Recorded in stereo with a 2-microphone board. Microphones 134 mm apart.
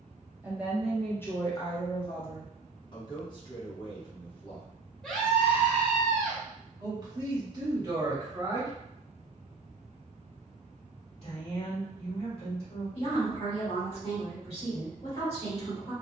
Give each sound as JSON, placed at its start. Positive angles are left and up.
{"t": 0.4, "sound": "a woman speaking", "side_deg": -15, "distance_m": 0.6}
{"t": 2.9, "sound": "a man speaking", "side_deg": 35, "distance_m": 1.0}
{"t": 5.0, "sound": "a scream", "side_deg": 5, "distance_m": 1.2}
{"t": 6.8, "sound": "a man speaking", "side_deg": -30, "distance_m": 1.5}
{"t": 11.2, "sound": "a woman speaking", "side_deg": 50, "distance_m": 1.6}
{"t": 12.9, "sound": "a woman speaking", "side_deg": 50, "distance_m": 1.5}